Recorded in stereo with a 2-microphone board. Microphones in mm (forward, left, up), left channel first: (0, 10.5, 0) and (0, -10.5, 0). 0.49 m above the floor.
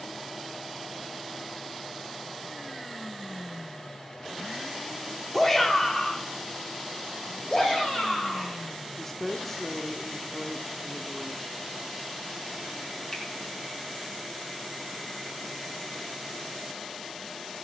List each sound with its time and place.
5.3 s a shout: 15° left (ahead or behind), 1.1 m; by 8.6 s 35° left (ahead or behind), 3 m
9.0 s a woman speaking: 20° left (ahead or behind), 0.7 m
13.1 s a finger snap: 40° left (ahead or behind), 3 m